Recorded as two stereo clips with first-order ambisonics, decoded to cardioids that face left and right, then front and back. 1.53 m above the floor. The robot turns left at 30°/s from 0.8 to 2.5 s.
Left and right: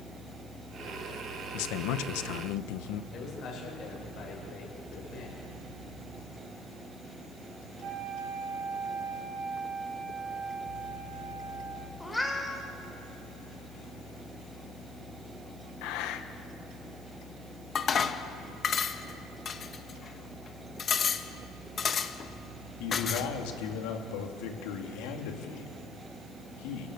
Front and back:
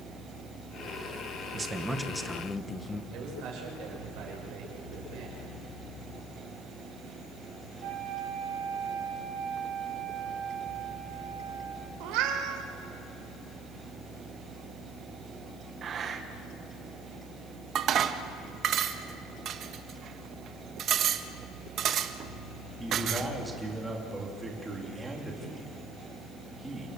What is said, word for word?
He spent much of his time in thinking. He who has given up both victory and defeat, he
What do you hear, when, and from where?
1.5 s a man speaking: 105° left, 1.3 m; by 3.0 s 80° left, 1.3 m
3.1 s a man speaking: 145° left, 7.5 m
7.8 s a flute: 140° right, 2 m
12.0 s a cat meowing: 175° left, 2.5 m
15.8 s breathing: 120° left, 1.2 m
17.8 s dishes clattering: 145° left, 0.9 m
22.8 s a man speaking: 100° left, 3 m